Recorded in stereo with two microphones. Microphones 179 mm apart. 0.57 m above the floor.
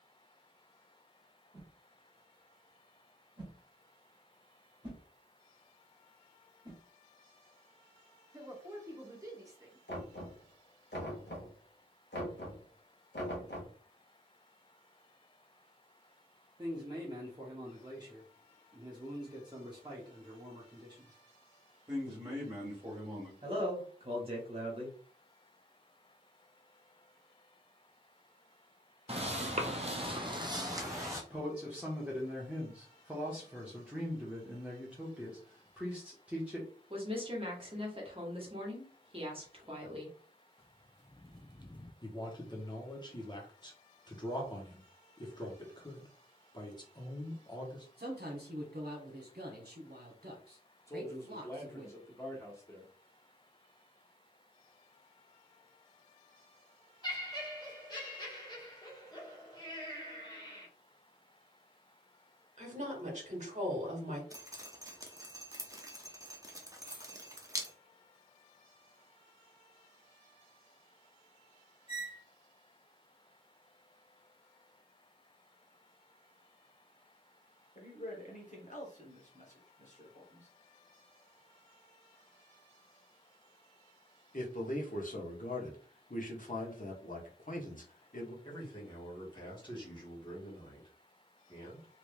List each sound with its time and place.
1.5 s a whoosh: 25° right (ahead or behind), 1.4 m
8.3 s a woman speaking: 15° right (ahead or behind), 1.1 m
9.9 s knocking: 75° left (ahead or behind), 1.3 m
16.6 s a man speaking: 25° right (ahead or behind), 0.9 m
21.9 s a man speaking: 25° right (ahead or behind), 1.3 m
23.4 s a man speaking: 30° right (ahead or behind), 1.4 m
29.1 s footsteps: 35° right (ahead or behind), 0.7 m; by 31.2 s 15° right (ahead or behind), 1.3 m
31.3 s a man speaking: 5° right (ahead or behind), 1.0 m
36.9 s a woman speaking: 30° right (ahead or behind), 1.2 m
40.6 s footsteps: 15° left (ahead or behind), 1.2 m; by 41.9 s 30° left (ahead or behind), 0.6 m
42.0 s a man speaking: 25° left (ahead or behind), 1.0 m
48.0 s a man speaking: 55° right (ahead or behind), 1.2 m
50.9 s a man speaking: 15° left (ahead or behind), 1.3 m
57.0 s laughter: 25° left (ahead or behind), 1.5 m
62.6 s a woman speaking: 45° right (ahead or behind), 1.7 m
64.3 s dripping: 20° right (ahead or behind), 0.7 m
66.8 s a dropped coin: 55° right (ahead or behind), 0.9 m
71.9 s a squeak: 35° left (ahead or behind), 0.9 m
77.8 s a man speaking: 45° left (ahead or behind), 1.3 m
84.3 s a man speaking: 50° left (ahead or behind), 1.0 m
88.5 s a man speaking: 25° left (ahead or behind), 1.6 m